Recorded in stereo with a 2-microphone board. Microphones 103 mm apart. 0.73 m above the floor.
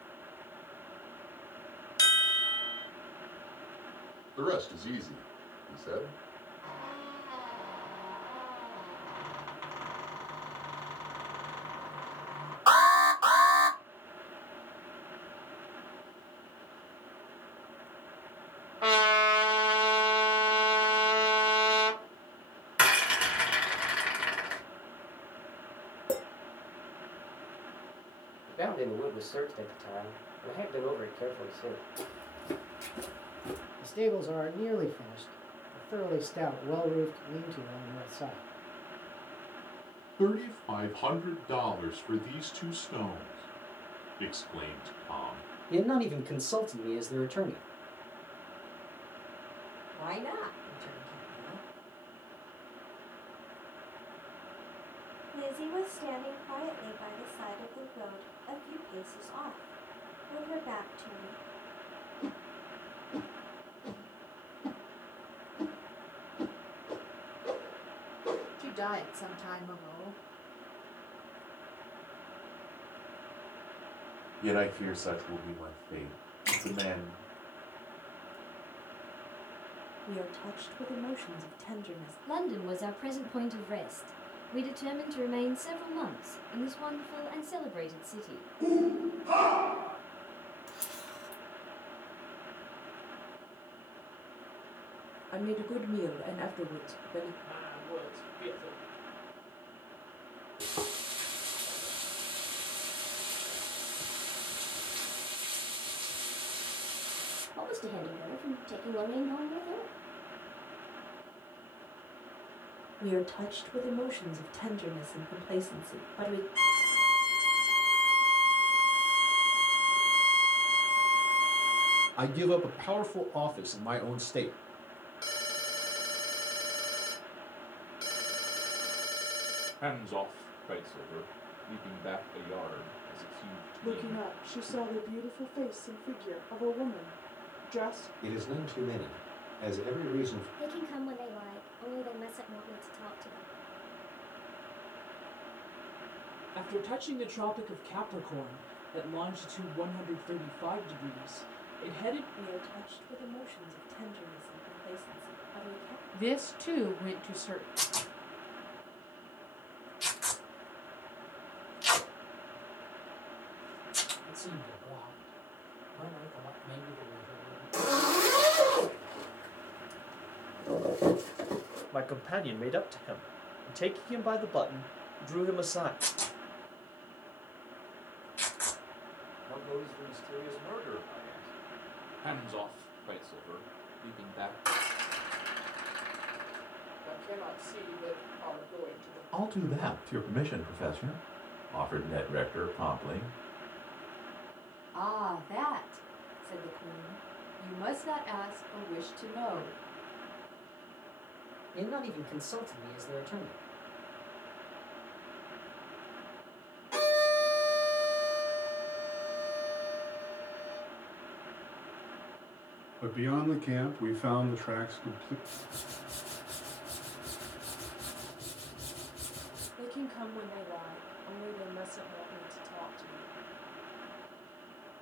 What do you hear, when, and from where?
2.0 s a chime: 40° left (ahead or behind), 0.6 m
4.4 s a man speaking: 45° right (ahead or behind), 1.6 m
6.6 s a squeak: 35° right (ahead or behind), 1.7 m
12.7 s an alarm: 50° right (ahead or behind), 1.5 m
18.8 s a trumpet: 55° right (ahead or behind), 1.1 m
22.8 s a rattle: 10° right (ahead or behind), 1.3 m
26.1 s a clink: 55° left (ahead or behind), 0.6 m
28.5 s a man speaking: 40° left (ahead or behind), 1.1 m
32.0 s footsteps: 45° left (ahead or behind), 0.9 m; by 33.7 s 10° left (ahead or behind), 1.4 m
33.8 s a man speaking: 15° left (ahead or behind), 0.7 m
40.2 s a man speaking: 55° left (ahead or behind), 1.1 m
45.7 s a man speaking: 15° right (ahead or behind), 1.0 m
49.9 s a woman speaking: 35° right (ahead or behind), 1.7 m
55.3 s a woman speaking: 50° right (ahead or behind), 1.4 m
62.2 s a whoosh: 10° left (ahead or behind), 1.2 m
68.6 s a woman speaking: 30° left (ahead or behind), 1.1 m
74.4 s a man speaking: 55° right (ahead or behind), 1.1 m
76.5 s a splash: 25° left (ahead or behind), 1.0 m
80.1 s a woman speaking: 25° left (ahead or behind), 0.6 m
82.3 s a woman speaking: 5° right (ahead or behind), 0.9 m
88.6 s a shout: 55° right (ahead or behind), 1.3 m
90.7 s a camera shutter: 5° right (ahead or behind), 0.8 m
95.3 s a woman speaking: 30° left (ahead or behind), 0.9 m
97.4 s a woman speaking: 20° left (ahead or behind), 1.5 m
100.6 s frying: 55° right (ahead or behind), 0.6 m
107.6 s a woman speaking: 55° right (ahead or behind), 0.7 m
113.0 s a woman speaking: 35° left (ahead or behind), 1.6 m
116.5 s a violin: 20° left (ahead or behind), 1.8 m
122.2 s a man speaking: 20° right (ahead or behind), 0.6 m
125.2 s a ringtone: 45° left (ahead or behind), 0.5 m
129.8 s a man speaking: 15° left (ahead or behind), 0.7 m
133.8 s a woman speaking: 45° left (ahead or behind), 0.7 m
138.2 s a man speaking: 40° right (ahead or behind), 1.4 m
140.6 s a woman speaking: centre (ahead or behind), 0.9 m
146.6 s a woman speaking: 25° right (ahead or behind), 1.1 m
152.4 s a woman speaking: 30° left (ahead or behind), 1.6 m
156.1 s a woman speaking: 20° left (ahead or behind), 0.5 m
157.8 s tearing paper: centre (ahead or behind), 1.1 m
164.2 s a man speaking: 30° right (ahead or behind), 1.6 m
167.7 s a zipper: 35° right (ahead or behind), 1.6 m
171.9 s a man speaking: 5° left (ahead or behind), 0.6 m
176.0 s tearing paper: 20° left (ahead or behind), 0.8 m
179.5 s a man speaking: 35° right (ahead or behind), 1.8 m
182.2 s a man speaking: 50° right (ahead or behind), 0.7 m
184.7 s a rattle: 45° right (ahead or behind), 1.6 m
187.0 s a woman speaking: 35° right (ahead or behind), 1.5 m
189.3 s a man speaking: 10° right (ahead or behind), 1.0 m
194.9 s a woman speaking: 20° right (ahead or behind), 1.3 m
201.7 s a man speaking: 25° right (ahead or behind), 1.7 m
206.9 s a violin: 25° right (ahead or behind), 1.8 m
213.0 s a man speaking: 20° right (ahead or behind), 1.1 m
215.4 s a whoosh: 65° left (ahead or behind), 0.9 m
219.8 s a woman speaking: 40° right (ahead or behind), 0.6 m